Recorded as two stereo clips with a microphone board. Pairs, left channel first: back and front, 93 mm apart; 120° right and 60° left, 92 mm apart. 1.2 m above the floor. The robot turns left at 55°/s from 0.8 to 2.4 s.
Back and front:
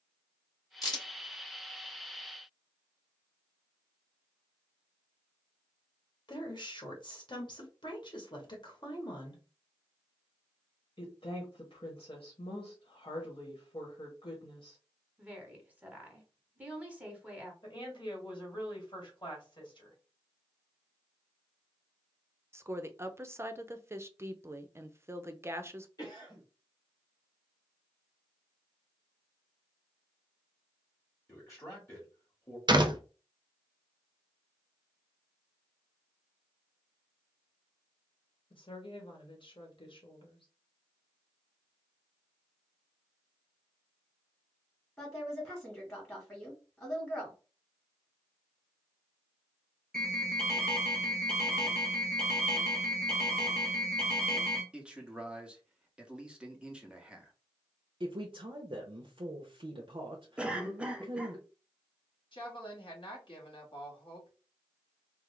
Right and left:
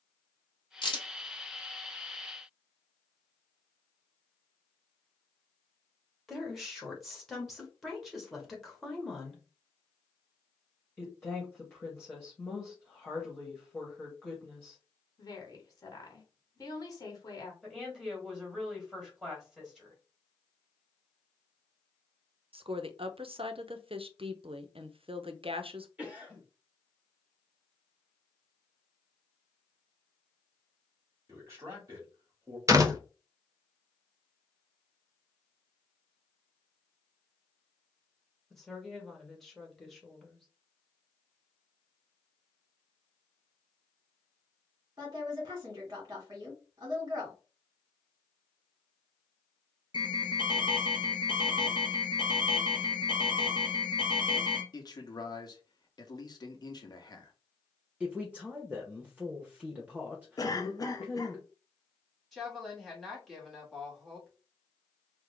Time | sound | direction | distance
0.8 | a crack | 135° right | 1.4 m
6.3 | a woman speaking | 150° left | 1.5 m
11.0 | a woman speaking | 160° left | 1.3 m
15.2 | a woman speaking | 75° right | 1.4 m
17.6 | a woman speaking | 145° left | 2.0 m
22.5 | a woman speaking | 65° left | 0.5 m
26.0 | a cough | 135° left | 2.0 m
31.3 | a man speaking | 120° left | 1.7 m
32.7 | a door slam | 15° left | 0.7 m
38.5 | a woman speaking | 155° left | 1.3 m
45.0 | a woman speaking | 110° left | 1.8 m
49.9 | an alarm | 95° right | 1.0 m
54.7 | a man speaking | 80° right | 0.9 m
58.0 | a man speaking | 15° right | 0.8 m
60.4 | a cough | 75° right | 0.7 m
62.3 | a woman speaking | 150° left | 1.8 m